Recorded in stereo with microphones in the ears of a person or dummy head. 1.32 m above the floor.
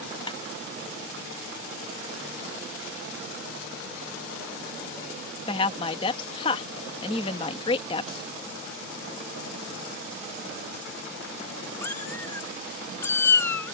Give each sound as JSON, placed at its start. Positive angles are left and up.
{"t": 0.3, "sound": "a snare drum", "side_deg": 25}
{"t": 5.5, "sound": "a woman speaking", "side_deg": 35}
{"t": 11.8, "sound": "a cat meowing", "side_deg": 20}